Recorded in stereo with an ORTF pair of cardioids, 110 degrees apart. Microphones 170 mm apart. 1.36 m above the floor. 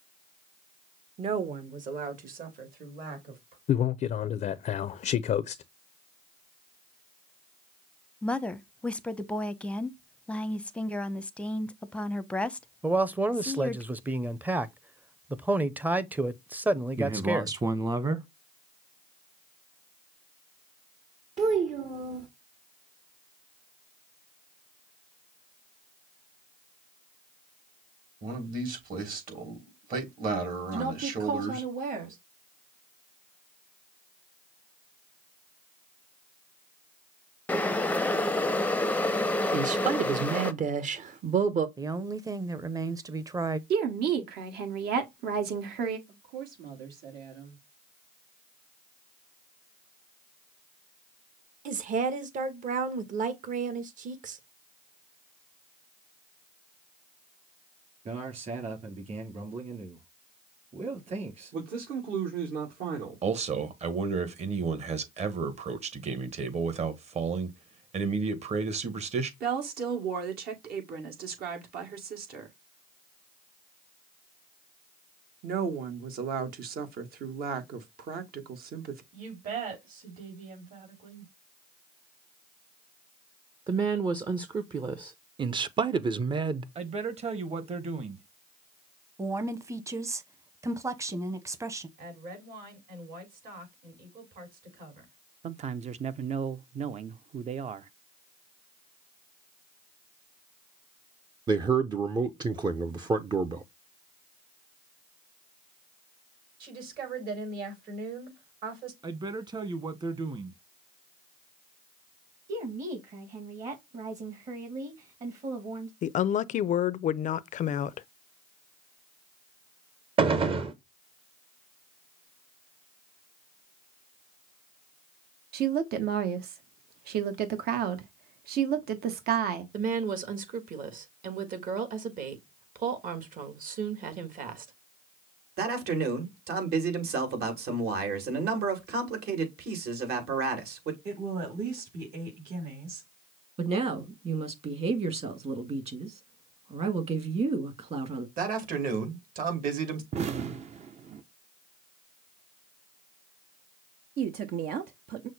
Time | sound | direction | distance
1.2 | a woman speaking | 35° right | 0.8 m
3.7 | a man speaking | 50° left | 0.5 m
8.2 | a woman speaking | 5° left | 0.7 m
12.8 | a man speaking | 10° right | 0.7 m
17.0 | a man speaking | 20° right | 1.1 m
21.4 | a child speaking | 45° right | 1.1 m
28.2 | a man speaking | 55° right | 3 m
30.7 | a woman speaking | 50° right | 2.5 m
37.5 | boiling | 10° left | 0.6 m
39.5 | a man speaking | 50° right | 1.2 m
41.8 | a woman speaking | 20° right | 0.8 m
43.7 | a woman speaking | 70° right | 1.6 m
46.1 | a woman speaking | 70° right | 4 m
51.6 | a woman speaking | 50° right | 1.3 m
58.0 | a man speaking | 45° right | 3 m
61.5 | a man speaking | 65° right | 2 m
63.2 | a man speaking | 40° right | 1.4 m
69.4 | a woman speaking | 70° right | 2.0 m
75.4 | a woman speaking | 60° right | 1.4 m
79.1 | a woman speaking | 55° right | 3 m
83.7 | a woman speaking | 30° right | 0.8 m
85.4 | a man speaking | 30° right | 0.7 m
86.8 | a man speaking | 40° right | 1.5 m
89.2 | a woman speaking | 20° right | 0.9 m
92.0 | a woman speaking | 65° right | 4.5 m
95.4 | a man speaking | 40° right | 0.7 m
101.5 | a man speaking | 25° right | 0.6 m
106.6 | a woman speaking | 60° right | 4 m
109.0 | a man speaking | 25° right | 1.2 m
112.5 | a woman speaking | 45° right | 1.8 m
116.0 | a woman speaking | 50° left | 0.5 m
120.2 | a gunshot | 35° right | 0.9 m
125.5 | a woman speaking | 65° right | 1.1 m
129.7 | a woman speaking | 55° right | 1.7 m
135.6 | a man speaking | 70° right | 2.5 m
141.1 | a woman speaking | 70° right | 3 m
143.6 | a woman speaking | 40° right | 1.8 m
148.4 | a man speaking | 55° right | 2.5 m
150.1 | an explosion | 40° right | 0.7 m
154.2 | a woman speaking | 60° right | 0.8 m